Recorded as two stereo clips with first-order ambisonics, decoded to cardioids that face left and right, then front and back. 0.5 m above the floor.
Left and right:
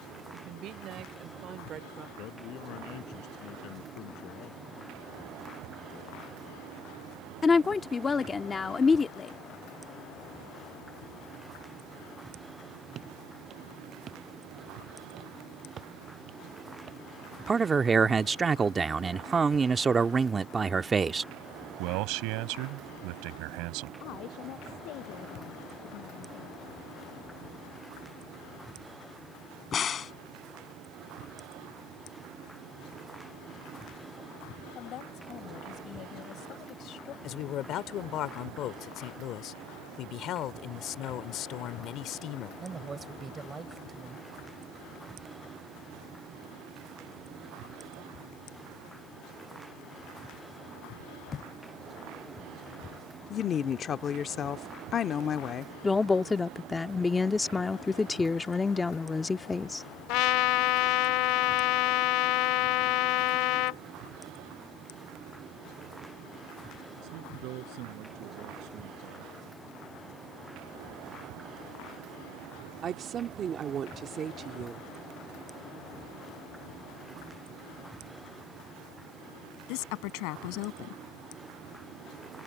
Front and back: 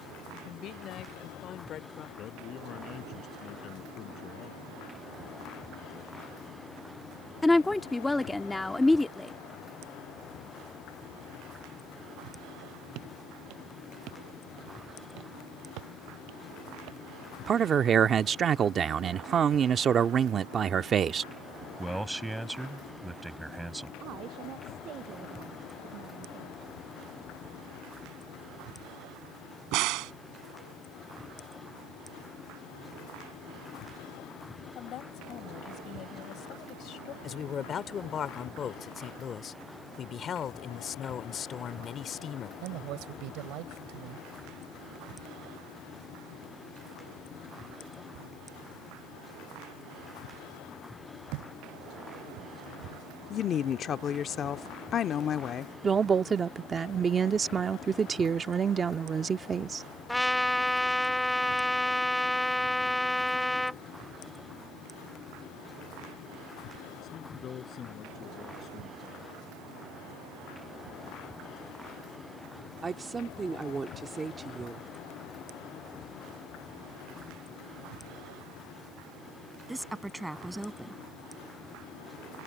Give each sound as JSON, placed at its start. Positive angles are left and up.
{"t": 0.3, "sound": "a woman speaking", "azimuth_deg": -50}
{"t": 2.2, "sound": "a man speaking", "azimuth_deg": 50}
{"t": 7.4, "sound": "a woman speaking", "azimuth_deg": 70}
{"t": 12.9, "sound": "footsteps", "azimuth_deg": -145}
{"t": 17.5, "sound": "a man speaking", "azimuth_deg": -150}
{"t": 21.8, "sound": "a man speaking", "azimuth_deg": -95}
{"t": 24.0, "sound": "a woman speaking", "azimuth_deg": 130}
{"t": 29.7, "sound": "a crack", "azimuth_deg": 155}
{"t": 34.8, "sound": "a woman speaking", "azimuth_deg": 45}
{"t": 37.2, "sound": "a man speaking", "azimuth_deg": 55}
{"t": 42.6, "sound": "a woman speaking", "azimuth_deg": -160}
{"t": 48.1, "sound": "a thud", "azimuth_deg": 155}
{"t": 53.3, "sound": "a woman speaking", "azimuth_deg": 45}
{"t": 55.8, "sound": "a woman speaking", "azimuth_deg": 150}
{"t": 60.1, "sound": "a trumpet", "azimuth_deg": 90}
{"t": 67.0, "sound": "a man speaking", "azimuth_deg": -60}
{"t": 72.8, "sound": "a woman speaking", "azimuth_deg": -120}
{"t": 79.7, "sound": "a woman speaking", "azimuth_deg": 95}